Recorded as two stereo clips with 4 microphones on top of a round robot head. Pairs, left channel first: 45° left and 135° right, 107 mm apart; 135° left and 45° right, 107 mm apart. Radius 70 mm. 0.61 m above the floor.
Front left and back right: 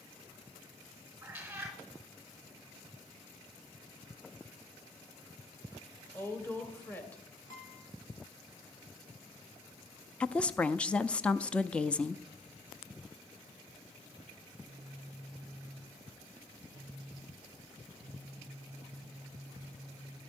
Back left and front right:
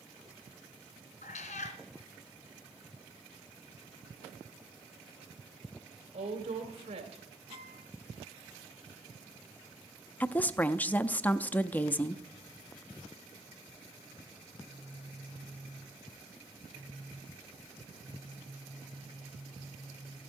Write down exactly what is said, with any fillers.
Old Oak Fred. At this branch, Zeb's stump stood gazing.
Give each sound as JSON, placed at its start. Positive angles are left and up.
{"t": 1.2, "sound": "a cat meowing", "azimuth_deg": 145, "distance_m": 2.5}
{"t": 6.1, "sound": "a woman speaking", "azimuth_deg": -30, "distance_m": 2.5}
{"t": 7.5, "sound": "a guitar", "azimuth_deg": -25, "distance_m": 3.0}
{"t": 10.2, "sound": "a woman speaking", "azimuth_deg": 100, "distance_m": 0.5}
{"t": 14.4, "sound": "a phone buzzing", "azimuth_deg": 0, "distance_m": 3.0}